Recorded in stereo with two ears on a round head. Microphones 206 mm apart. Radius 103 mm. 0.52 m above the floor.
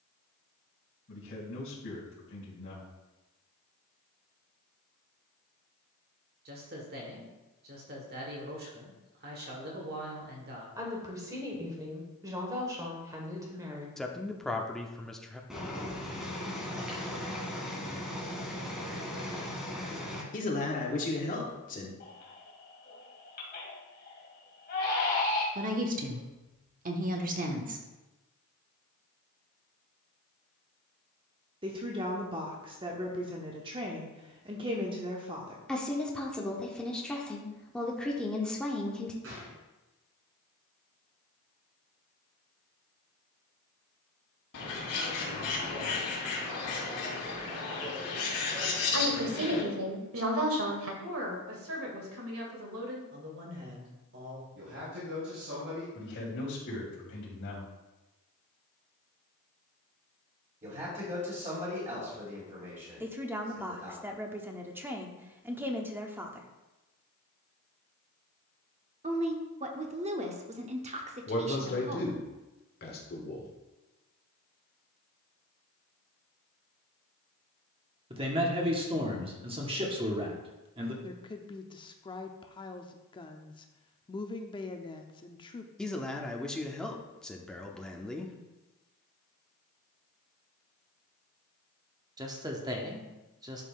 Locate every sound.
1.1 s a man speaking: 55° left (ahead or behind), 3 m
6.5 s a man speaking: 45° right (ahead or behind), 1.7 m
10.8 s a woman speaking: 15° right (ahead or behind), 1.7 m
14.0 s a man speaking: centre (ahead or behind), 0.7 m
15.5 s boiling: 5° right (ahead or behind), 1.8 m
20.3 s a man speaking: 35° left (ahead or behind), 1.3 m
22.0 s a baby crying: 40° left (ahead or behind), 2.5 m
25.6 s a woman speaking: 35° right (ahead or behind), 1.0 m
31.6 s a woman speaking: 20° right (ahead or behind), 0.9 m
35.7 s a woman speaking: 5° left (ahead or behind), 1.1 m
39.2 s a gunshot: 60° right (ahead or behind), 4 m
44.5 s a bird: 75° left (ahead or behind), 4 m
48.9 s a woman speaking: 65° right (ahead or behind), 2 m
51.0 s a woman speaking: 65° right (ahead or behind), 2.5 m
53.1 s a man speaking: 50° right (ahead or behind), 2.5 m
54.5 s a man speaking: 65° right (ahead or behind), 3.5 m
55.9 s a man speaking: 50° left (ahead or behind), 4 m
60.6 s a man speaking: 35° right (ahead or behind), 3 m
63.0 s a woman speaking: 10° right (ahead or behind), 0.8 m
69.0 s a woman speaking: 30° right (ahead or behind), 1.0 m
71.3 s a man speaking: 40° left (ahead or behind), 1.4 m
78.1 s a man speaking: 25° right (ahead or behind), 1.3 m
81.0 s a woman speaking: 20° left (ahead or behind), 0.7 m
85.8 s a man speaking: 5° left (ahead or behind), 0.8 m
92.2 s a man speaking: 15° right (ahead or behind), 0.9 m